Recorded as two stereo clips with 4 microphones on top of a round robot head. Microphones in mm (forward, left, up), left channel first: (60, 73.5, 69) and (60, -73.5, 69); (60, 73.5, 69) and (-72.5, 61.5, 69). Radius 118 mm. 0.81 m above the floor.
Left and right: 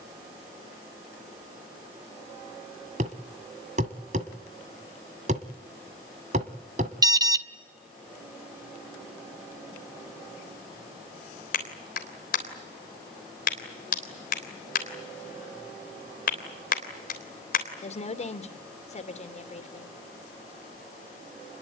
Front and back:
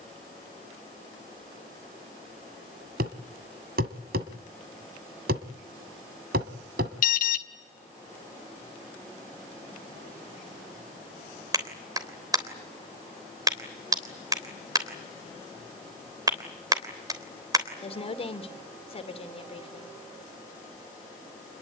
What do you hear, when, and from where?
3.0 s a thud: 145° right, 1.6 m
7.0 s an alarm: 25° right, 1.2 m
11.5 s a clap: 120° left, 3.5 m
17.8 s a woman speaking: 50° left, 3 m